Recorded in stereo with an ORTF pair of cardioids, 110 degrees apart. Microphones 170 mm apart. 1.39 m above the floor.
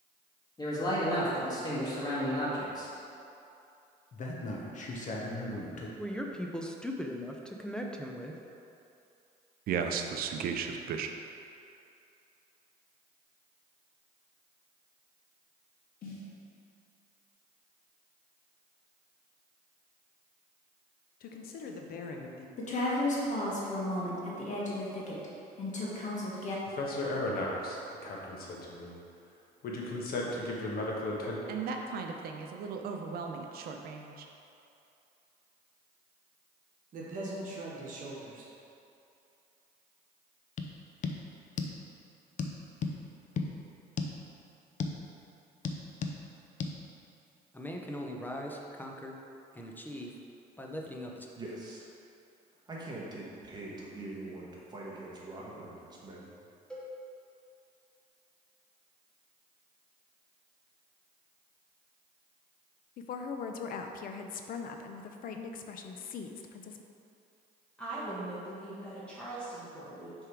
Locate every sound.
0.6 s a man speaking: 25° left, 2 m
4.1 s a man speaking: 50° left, 1.2 m
6.0 s a woman speaking: 5° left, 0.5 m
9.7 s a man speaking: 65° right, 0.6 m
16.0 s a snare drum: 60° left, 1.6 m
21.2 s a man speaking: 65° left, 0.8 m
22.6 s a woman speaking: 45° left, 1.7 m
26.7 s a man speaking: 60° left, 1.3 m
31.5 s a woman speaking: 65° right, 0.7 m
36.9 s a man speaking: 55° right, 1.5 m
40.6 s tapping: 45° left, 0.6 m
47.5 s a man speaking: 10° left, 0.7 m
51.4 s a man speaking: 25° right, 1.3 m
56.7 s a cowbell: 5° left, 1.3 m
63.0 s a woman speaking: 60° left, 0.5 m
67.8 s a woman speaking: 5° left, 1.5 m